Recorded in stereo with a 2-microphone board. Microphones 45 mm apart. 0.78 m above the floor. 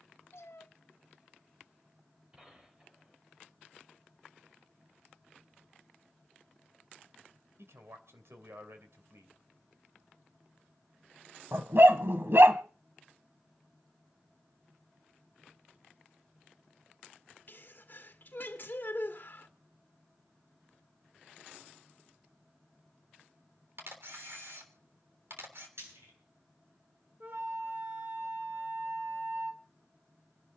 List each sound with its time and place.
0.3 s a cat meowing: 80° left, 1.4 m
2.3 s a gunshot: 20° right (ahead or behind), 3 m
7.6 s a man speaking: 80° right, 3 m
11.5 s a dog barking: 60° right (ahead or behind), 1.1 m
17.5 s a sneeze: 45° left (ahead or behind), 1.8 m
23.8 s a camera shutter: 65° right (ahead or behind), 3 m
25.8 s frying: 65° right (ahead or behind), 9.5 m
27.2 s a flute: 55° right (ahead or behind), 2.5 m